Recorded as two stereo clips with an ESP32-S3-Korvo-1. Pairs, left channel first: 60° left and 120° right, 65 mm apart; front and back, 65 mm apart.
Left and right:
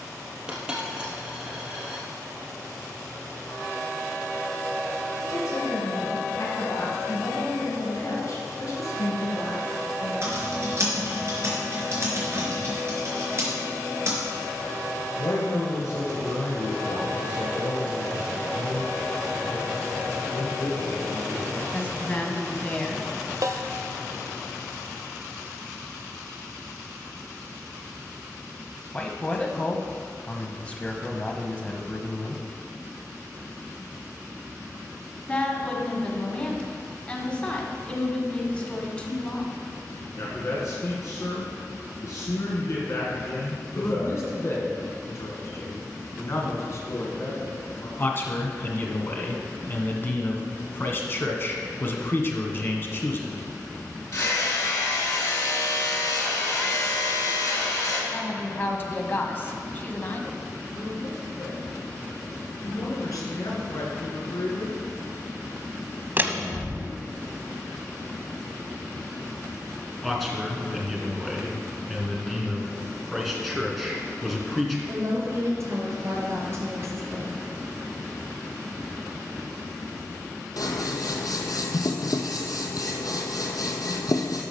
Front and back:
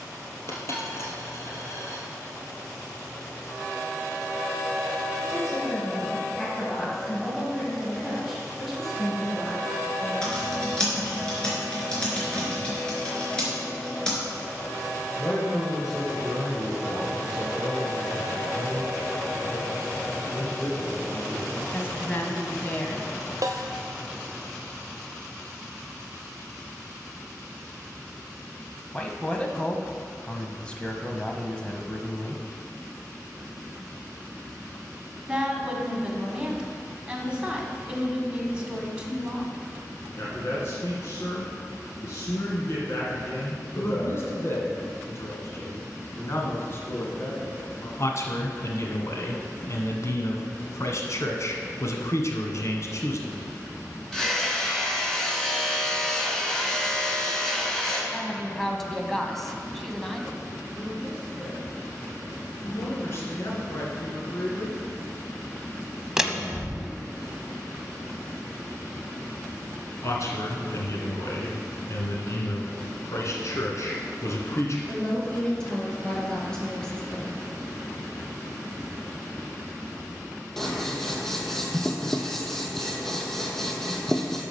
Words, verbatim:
Kids are learning about acrobats and letting their team coach, which is really relaxed. Right when kids learn these moves, their brains become more focused and more vivid in the routine. That's very fair. Quite poetical. Um, the scarecrow nodded his head over the moon. That wouldn't have been romantic. And besides, it would have made the story too long. After that speech, sir, the sooner you get back again, the Look, better. Mister Bed, interrupted Jamie, would not know the story better if Oxford had given way, and the Dean of Christ Church was a creature of James' choosing. I have been proud to be a goddess. She's an idol. Little Mister Bed, you don't understand what I feel really. Oxford had given way, and the Dean of Christ Church was a creature. A low human tone brought about Teresa's brain.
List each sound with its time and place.
0.5 s a dropped coin: 45° right, 2.5 m
5.3 s a woman speaking: 85° left, 4.5 m
10.2 s typing on a keyboard: 75° right, 4 m
15.2 s a man speaking: 90° left, 3 m
21.7 s a woman speaking: 15° left, 1.7 m
23.4 s a snare drum: 150° right, 1.3 m
28.9 s a man speaking: 40° left, 1.3 m
35.3 s a woman speaking: 115° left, 1.8 m
40.2 s a man speaking: 35° left, 2.5 m
43.8 s a man speaking: 35° left, 2.5 m
48.0 s a man speaking: 15° left, 1.5 m
54.1 s hammering: 80° left, 2.5 m
58.1 s a woman speaking: 80° left, 1.2 m
60.7 s a man speaking: 105° left, 2.5 m
62.6 s a man speaking: 40° left, 3 m
66.2 s a door slam: 105° right, 1.0 m
70.0 s a man speaking: 30° right, 2.5 m
74.9 s a woman speaking: 75° right, 3 m
80.6 s scissors: 85° left, 1.2 m